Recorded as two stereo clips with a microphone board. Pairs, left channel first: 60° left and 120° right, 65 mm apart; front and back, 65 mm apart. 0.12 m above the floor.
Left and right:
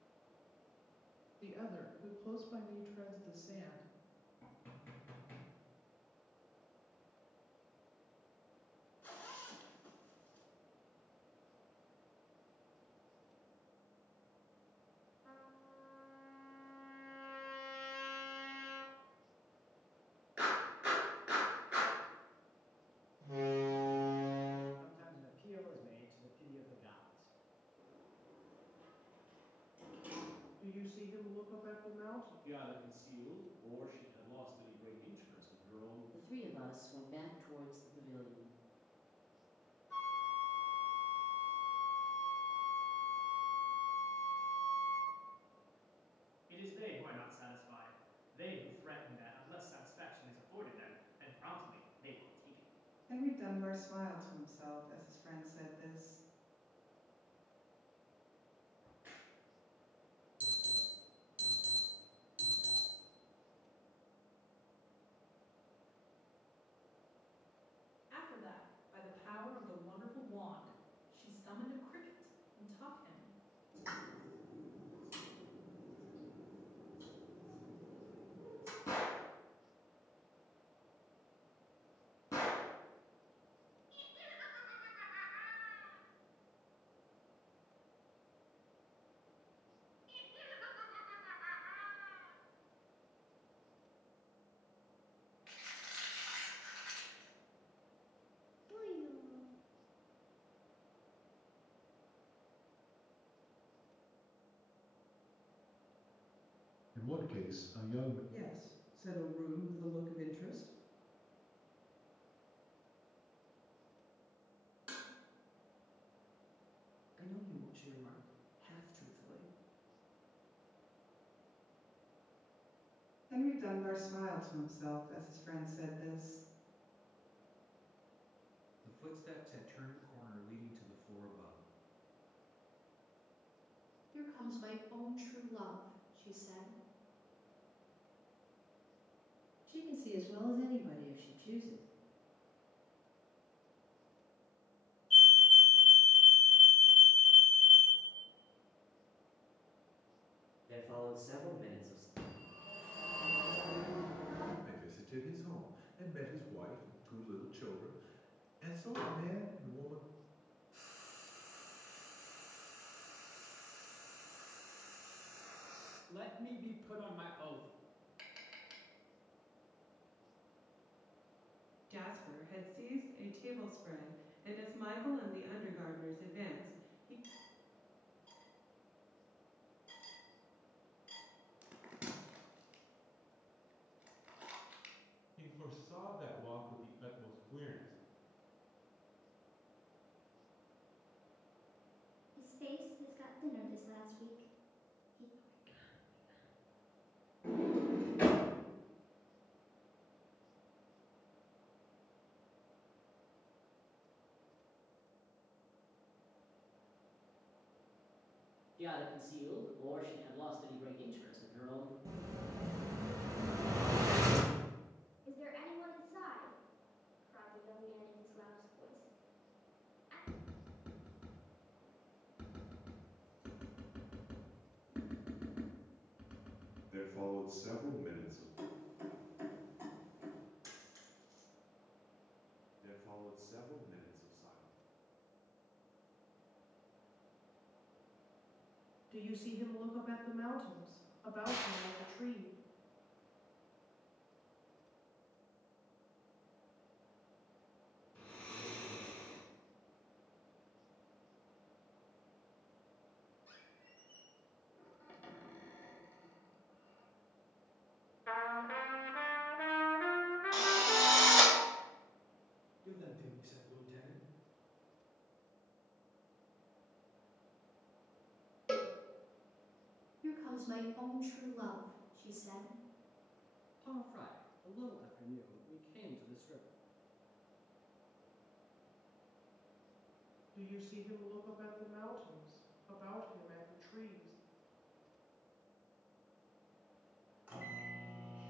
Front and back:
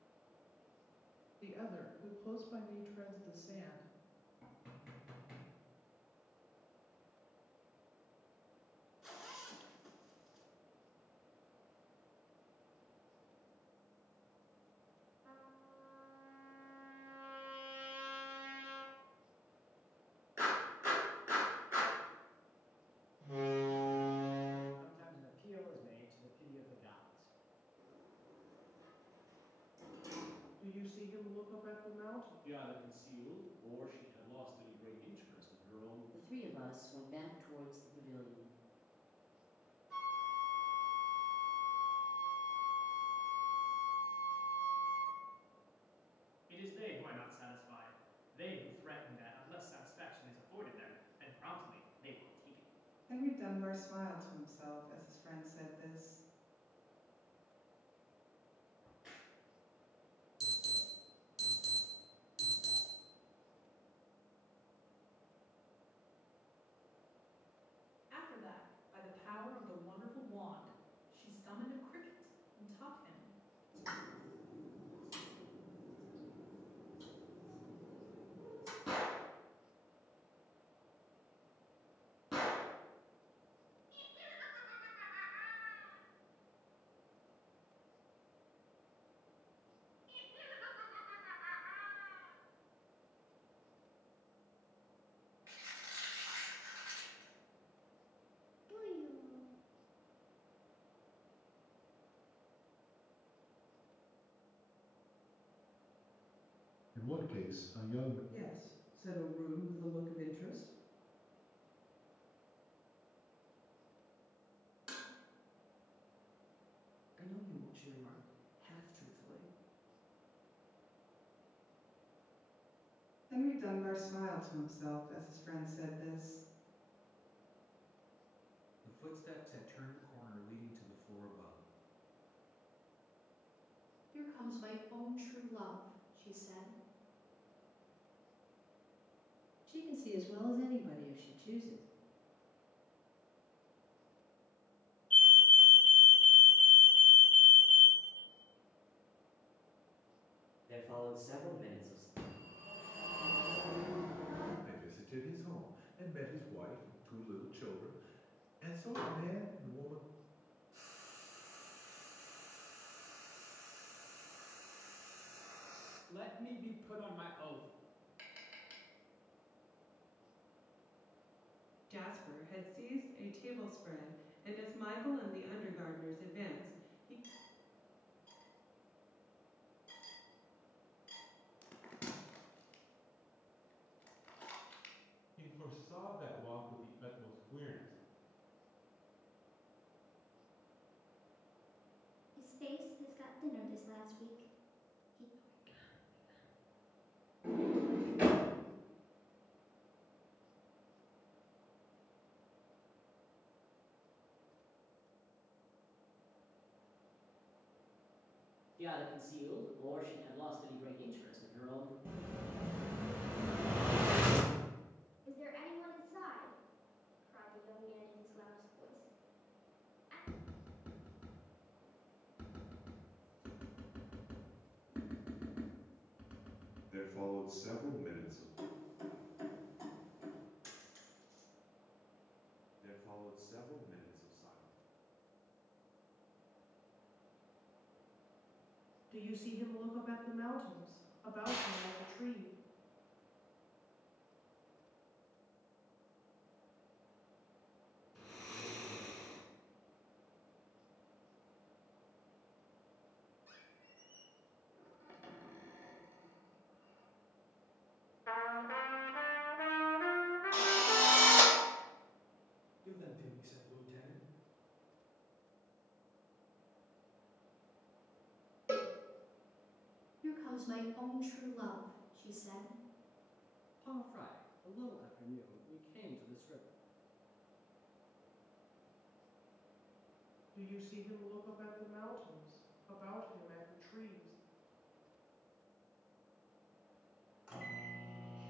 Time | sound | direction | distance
1.4 | a woman speaking | 125° left | 1.1 m
4.4 | knocking | 110° left | 1.7 m
9.0 | a zipper | 95° left | 0.6 m
15.2 | a trumpet | 135° left | 0.6 m
20.4 | a clap | 175° left | 1.6 m
23.2 | a door slam | 125° right | 1.6 m
24.8 | a man speaking | 60° left | 1.2 m
27.8 | a sliding door | 175° left | 0.6 m
30.6 | a woman speaking | 60° left | 1.3 m
32.4 | a man speaking | 140° right | 1.6 m
36.1 | a woman speaking | 105° left | 1.9 m
39.9 | a flute | 105° left | 1.4 m
46.5 | a man speaking | 135° right | 1.4 m
53.1 | a woman speaking | 170° right | 1.7 m
58.8 | a crack | 115° right | 1.4 m
60.4 | an alarm | 105° right | 1.7 m
68.1 | a woman speaking | 125° left | 2.0 m
73.7 | a pop | 165° right | 1.8 m
78.9 | a gunshot | 95° left | 1.2 m
83.9 | laughter | straight behind | 1.8 m
90.1 | laughter | 160° left | 1.4 m
95.5 | a squeak | 150° left | 1.1 m
98.7 | a child speaking | 150° left | 0.6 m
107.0 | a man speaking | 10° left | 1.2 m
108.3 | a woman speaking | 5° right | 1.7 m
114.9 | dishes clattering | 135° right | 0.7 m
117.2 | a man speaking | 120° left | 1.6 m
123.3 | a woman speaking | 105° left | 1.7 m
128.8 | a man speaking | 40° right | 1.2 m
134.1 | a woman speaking | 170° left | 1.5 m
139.7 | a woman speaking | 140° right | 1.4 m
145.1 | a fire alarm | straight ahead | 2.0 m
150.7 | a man speaking | 175° right | 2.0 m
152.2 | a phone ringing | 135° left | 1.5 m
154.6 | a man speaking | 145° left | 1.3 m
158.9 | dishes clattering | 145° left | 1.9 m
160.7 | frying | 160° left | 1.9 m
166.1 | a man speaking | 170° left | 1.0 m
168.2 | tapping | 165° left | 0.7 m
171.9 | a woman speaking | 125° right | 1.1 m
177.2 | cutlery clinking | 35° left | 0.7 m
181.6 | a bell | 55° right | 0.7 m
185.4 | a man speaking | 15° right | 1.3 m
192.4 | a woman speaking | 110° right | 1.3 m
195.4 | whispering | 110° right | 1.3 m
197.4 | a sliding door | 120° left | 0.9 m
208.8 | a man speaking | 175° left | 1.7 m
212.1 | an explosion | 125° right | 0.7 m
215.2 | a woman speaking | 95° left | 1.6 m
220.3 | tapping | 165° right | 0.7 m
226.9 | a man speaking | 145° right | 1.7 m
228.6 | keys jangling | 170° right | 1.4 m
230.6 | a dropped coin | 145° right | 1.9 m
232.8 | a man speaking | 125° right | 1.6 m
239.1 | a woman speaking | 40° left | 1.2 m
241.4 | a gunshot | 145° right | 1.8 m
248.2 | snoring | 80° left | 0.8 m
253.5 | a squeak | 125° left | 0.7 m
258.3 | a trumpet | 10° left | 0.6 m
260.5 | a drill | 160° left | 1.1 m
262.8 | a man speaking | straight behind | 1.7 m
268.7 | a cowbell | 140° left | 0.7 m
270.2 | a woman speaking | 130° right | 1.9 m
273.8 | a man speaking | 30° left | 1.3 m
280.6 | a woman speaking | 35° right | 1.1 m
287.5 | a microwave | 135° right | 0.8 m